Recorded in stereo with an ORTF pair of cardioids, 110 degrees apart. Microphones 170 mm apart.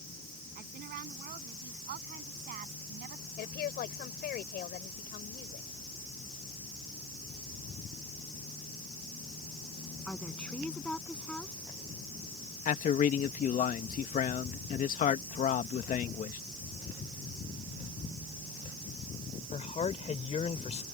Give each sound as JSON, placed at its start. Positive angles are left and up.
{"t": 0.6, "sound": "a woman speaking", "azimuth_deg": -70}
{"t": 3.4, "sound": "a woman speaking", "azimuth_deg": 70}
{"t": 10.1, "sound": "a woman speaking", "azimuth_deg": 5}
{"t": 12.7, "sound": "a man speaking", "azimuth_deg": 55}
{"t": 19.5, "sound": "a man speaking", "azimuth_deg": 40}